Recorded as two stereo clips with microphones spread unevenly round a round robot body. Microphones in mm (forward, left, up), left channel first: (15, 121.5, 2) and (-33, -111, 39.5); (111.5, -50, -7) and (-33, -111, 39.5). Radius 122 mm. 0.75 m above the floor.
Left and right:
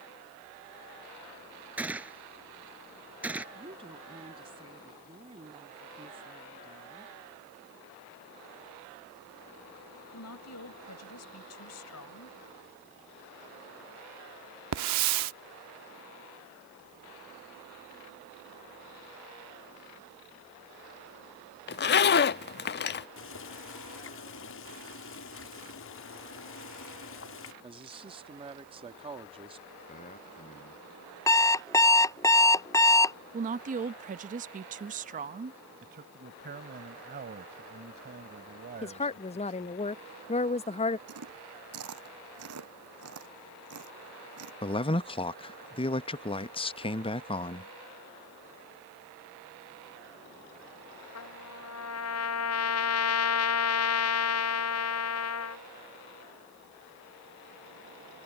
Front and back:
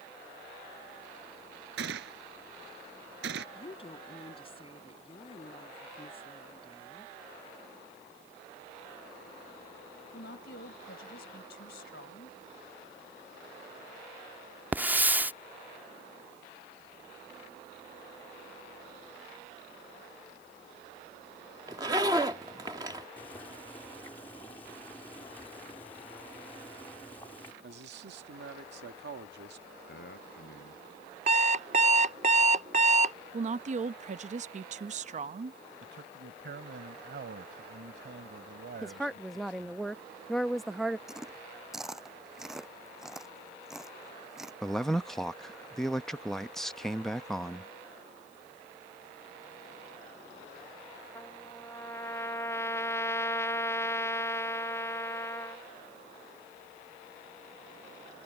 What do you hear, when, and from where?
1.8 s a gunshot: 175° left
3.5 s a woman speaking: 30° right
10.1 s a woman speaking: 55° left
14.7 s a hiss: 75° right
21.7 s a zipper: 125° left
23.2 s boiling: 95° left
27.6 s a man speaking: 170° right
29.9 s a man speaking: 20° left
31.3 s an alarm clock: 160° left
33.3 s a woman speaking: 140° right
35.8 s a man speaking: 155° right
38.8 s a woman speaking: 85° left
41.1 s chewing: 70° right
44.6 s a man speaking: 75° left
51.1 s a trumpet: 105° left